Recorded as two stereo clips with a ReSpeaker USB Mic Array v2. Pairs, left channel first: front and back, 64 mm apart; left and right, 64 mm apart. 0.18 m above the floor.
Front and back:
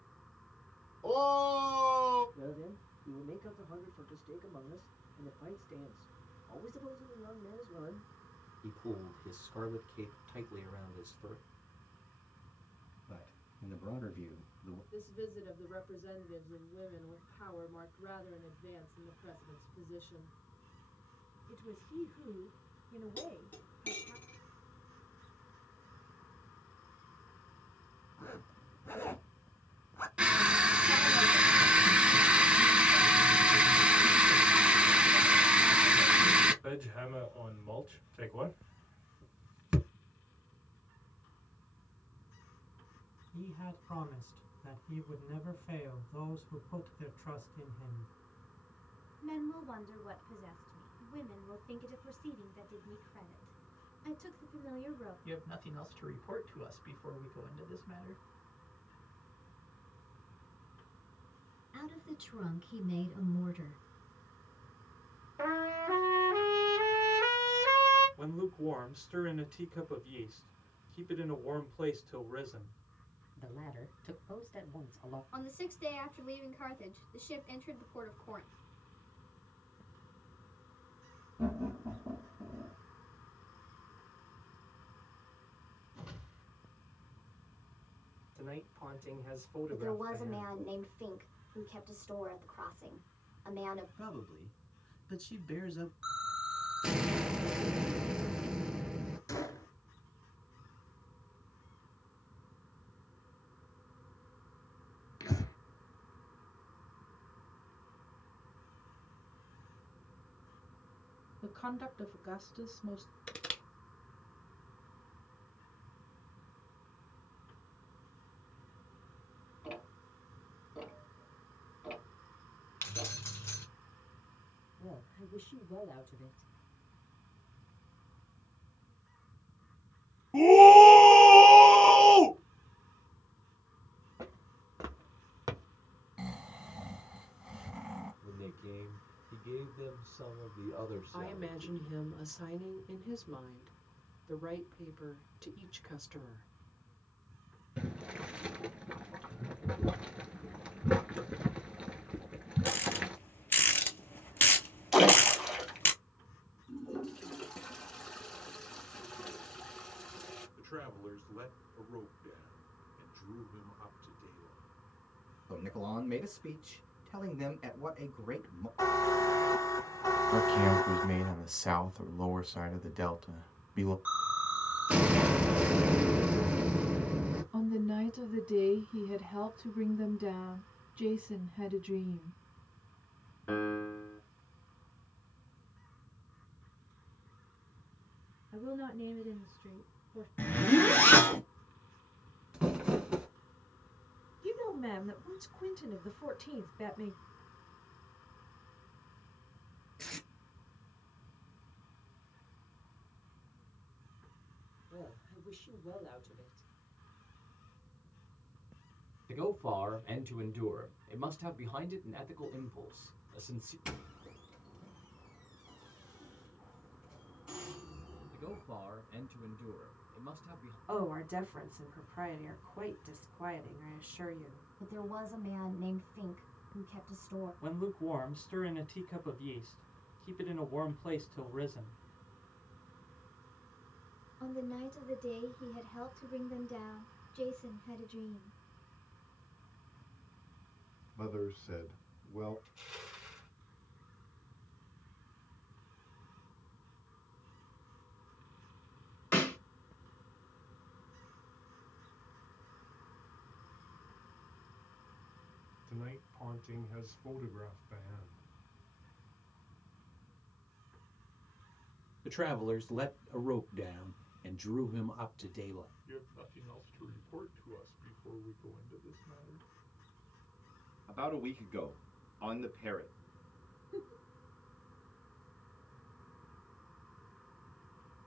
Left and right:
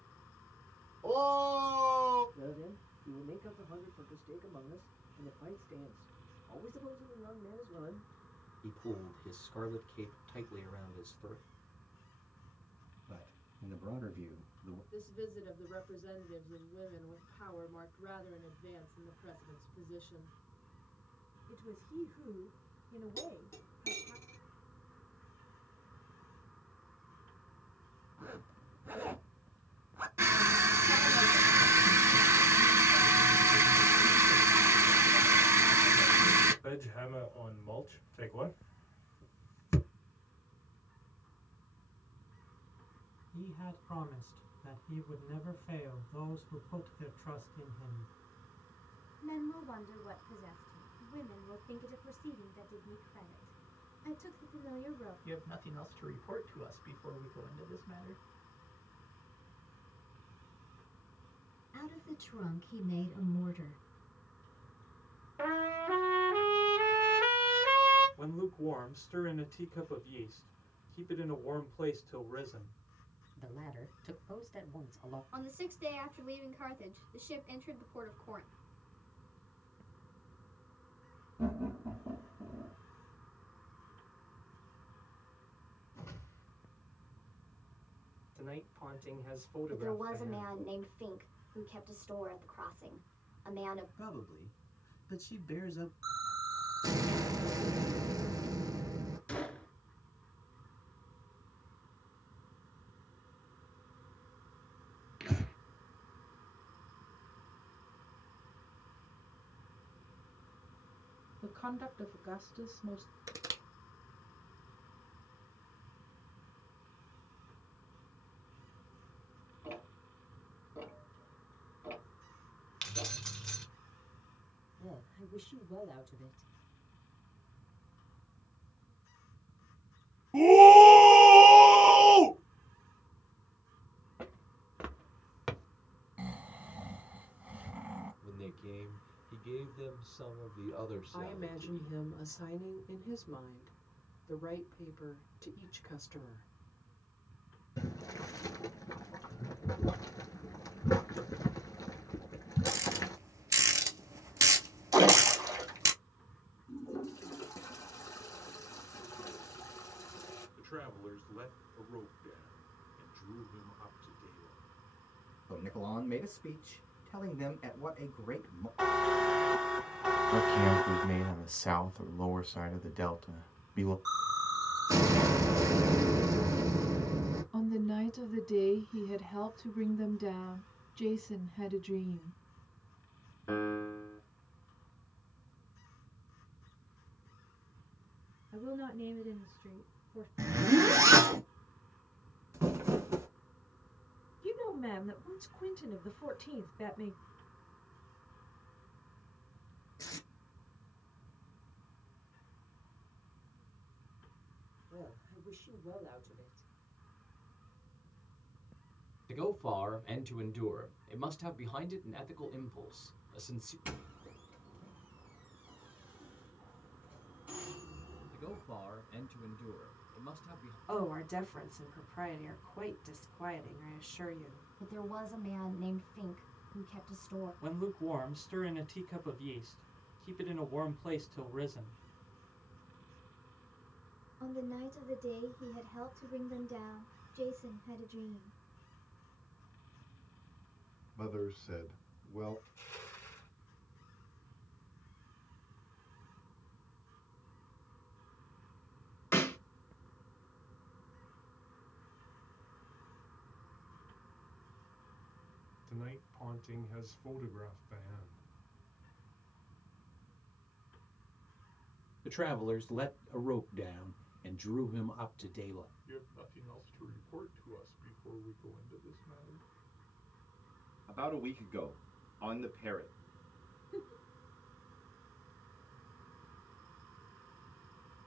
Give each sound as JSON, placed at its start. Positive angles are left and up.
{"t": 1.0, "sound": "a shout", "azimuth_deg": -90, "distance_m": 1.9}
{"t": 2.4, "sound": "a man speaking", "azimuth_deg": -105, "distance_m": 1.6}
{"t": 8.6, "sound": "a man speaking", "azimuth_deg": 140, "distance_m": 1.2}
{"t": 13.1, "sound": "a man speaking", "azimuth_deg": -50, "distance_m": 1.5}
{"t": 14.9, "sound": "a woman speaking", "azimuth_deg": 35, "distance_m": 2.0}
{"t": 21.5, "sound": "a woman speaking", "azimuth_deg": -75, "distance_m": 1.2}
{"t": 23.2, "sound": "cutlery clinking", "azimuth_deg": 55, "distance_m": 1.3}
{"t": 28.2, "sound": "a zipper", "azimuth_deg": -40, "distance_m": 0.5}
{"t": 30.2, "sound": "crushing", "azimuth_deg": -115, "distance_m": 0.6}
{"t": 36.6, "sound": "hammering", "azimuth_deg": 115, "distance_m": 2.0}
{"t": 43.3, "sound": "a man speaking", "azimuth_deg": 50, "distance_m": 2.5}
{"t": 49.2, "sound": "a woman speaking", "azimuth_deg": 75, "distance_m": 1.8}
{"t": 55.2, "sound": "a man speaking", "azimuth_deg": 70, "distance_m": 2.0}
{"t": 61.7, "sound": "a woman speaking", "azimuth_deg": 115, "distance_m": 2.5}
{"t": 65.4, "sound": "a trumpet", "azimuth_deg": -145, "distance_m": 1.3}
{"t": 68.2, "sound": "a man speaking", "azimuth_deg": 105, "distance_m": 1.8}
{"t": 73.4, "sound": "a man speaking", "azimuth_deg": 0, "distance_m": 1.1}
{"t": 75.3, "sound": "a woman speaking", "azimuth_deg": -50, "distance_m": 1.3}
{"t": 81.4, "sound": "laughter", "azimuth_deg": -135, "distance_m": 1.5}
{"t": 85.9, "sound": "a whoosh", "azimuth_deg": 110, "distance_m": 2.5}
{"t": 88.3, "sound": "a man speaking", "azimuth_deg": -145, "distance_m": 2.0}
{"t": 89.7, "sound": "a woman speaking", "azimuth_deg": -140, "distance_m": 2.0}
{"t": 94.0, "sound": "a man speaking", "azimuth_deg": 75, "distance_m": 1.8}
{"t": 96.0, "sound": "an explosion", "azimuth_deg": -105, "distance_m": 0.6}
{"t": 99.3, "sound": "a gunshot", "azimuth_deg": 20, "distance_m": 0.7}
{"t": 105.2, "sound": "breathing", "azimuth_deg": -5, "distance_m": 0.6}
{"t": 111.4, "sound": "a woman speaking", "azimuth_deg": -75, "distance_m": 1.5}
{"t": 113.3, "sound": "crushing", "azimuth_deg": -70, "distance_m": 0.6}
{"t": 119.6, "sound": "ticking", "azimuth_deg": -110, "distance_m": 1.3}
{"t": 122.8, "sound": "keys jangling", "azimuth_deg": 15, "distance_m": 1.2}
{"t": 124.8, "sound": "a woman speaking", "azimuth_deg": -5, "distance_m": 1.1}
{"t": 130.3, "sound": "a scream", "azimuth_deg": -45, "distance_m": 1.0}
{"t": 134.2, "sound": "footsteps", "azimuth_deg": -155, "distance_m": 1.3}
{"t": 136.2, "sound": "snoring", "azimuth_deg": -120, "distance_m": 0.6}
{"t": 138.2, "sound": "a man speaking", "azimuth_deg": -170, "distance_m": 1.3}
{"t": 141.1, "sound": "a woman speaking", "azimuth_deg": 100, "distance_m": 1.7}
{"t": 147.8, "sound": "boiling", "azimuth_deg": 110, "distance_m": 0.6}
{"t": 152.7, "sound": "a rattle", "azimuth_deg": -60, "distance_m": 0.7}
{"t": 154.9, "sound": "a splash", "azimuth_deg": -95, "distance_m": 1.5}
{"t": 156.7, "sound": "a toilet flushing", "azimuth_deg": 80, "distance_m": 0.9}
{"t": 160.6, "sound": "a man speaking", "azimuth_deg": -140, "distance_m": 1.8}
{"t": 165.5, "sound": "a man speaking", "azimuth_deg": 115, "distance_m": 1.1}
{"t": 168.8, "sound": "a buzzer", "azimuth_deg": -15, "distance_m": 0.8}
{"t": 170.3, "sound": "a man speaking", "azimuth_deg": 115, "distance_m": 1.0}
{"t": 174.1, "sound": "an explosion", "azimuth_deg": -115, "distance_m": 1.1}
{"t": 177.5, "sound": "a woman speaking", "azimuth_deg": 170, "distance_m": 1.1}
{"t": 183.5, "sound": "a piano", "azimuth_deg": 55, "distance_m": 1.2}
{"t": 188.5, "sound": "a woman speaking", "azimuth_deg": -135, "distance_m": 2.0}
{"t": 190.4, "sound": "a zipper", "azimuth_deg": -55, "distance_m": 0.6}
{"t": 192.5, "sound": "crumpling", "azimuth_deg": -110, "distance_m": 0.8}
{"t": 194.4, "sound": "a woman speaking", "azimuth_deg": 65, "distance_m": 1.2}
{"t": 200.0, "sound": "tape being pulled", "azimuth_deg": 85, "distance_m": 1.1}
{"t": 204.9, "sound": "a woman speaking", "azimuth_deg": -85, "distance_m": 1.6}
{"t": 209.3, "sound": "a man speaking", "azimuth_deg": 165, "distance_m": 1.2}
{"t": 213.8, "sound": "a doorbell", "azimuth_deg": -120, "distance_m": 1.6}
{"t": 218.3, "sound": "a man speaking", "azimuth_deg": 140, "distance_m": 1.8}
{"t": 220.9, "sound": "a woman speaking", "azimuth_deg": 160, "distance_m": 1.4}
{"t": 224.8, "sound": "a woman speaking", "azimuth_deg": 160, "distance_m": 1.5}
{"t": 227.6, "sound": "a man speaking", "azimuth_deg": 0, "distance_m": 1.1}
{"t": 234.4, "sound": "a woman speaking", "azimuth_deg": -70, "distance_m": 1.5}
{"t": 241.2, "sound": "a man speaking", "azimuth_deg": 25, "distance_m": 1.8}
{"t": 242.7, "sound": "crushing", "azimuth_deg": 105, "distance_m": 1.2}
{"t": 249.3, "sound": "a snare drum", "azimuth_deg": 55, "distance_m": 2.0}
{"t": 255.9, "sound": "a man speaking", "azimuth_deg": -170, "distance_m": 1.4}
{"t": 262.2, "sound": "a man speaking", "azimuth_deg": 90, "distance_m": 1.2}
{"t": 266.1, "sound": "a man speaking", "azimuth_deg": 45, "distance_m": 2.0}
{"t": 271.1, "sound": "a man speaking", "azimuth_deg": -130, "distance_m": 1.4}
{"t": 273.9, "sound": "a giggle", "azimuth_deg": 165, "distance_m": 0.8}